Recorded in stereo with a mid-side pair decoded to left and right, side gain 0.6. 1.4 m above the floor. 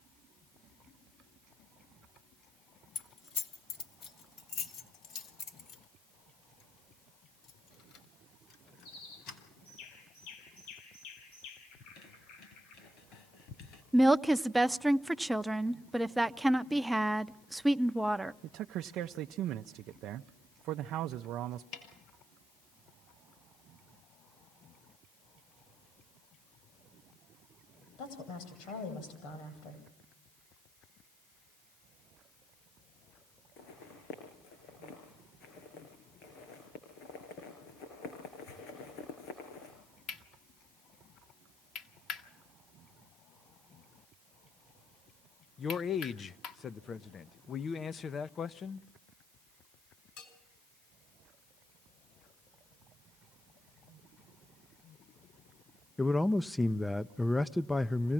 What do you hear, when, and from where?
3.0 s keys jangling: 45° left, 1.0 m; by 9.4 s 65° left, 4.5 m
8.8 s a bird: 70° left, 9 m
11.8 s a squeak: 60° left, 4.5 m
13.9 s a woman speaking: 10° right, 0.7 m
18.4 s a man speaking: 60° right, 0.5 m
21.7 s a snare drum: 65° left, 6 m
28.0 s a woman speaking: 70° left, 9 m
33.6 s footsteps: 65° left, 7.5 m
40.1 s cutlery clinking: 60° left, 1.9 m
45.6 s a man speaking: 35° left, 0.6 m
50.2 s a bell: 70° left, 6 m
56.0 s a man speaking: 10° left, 0.5 m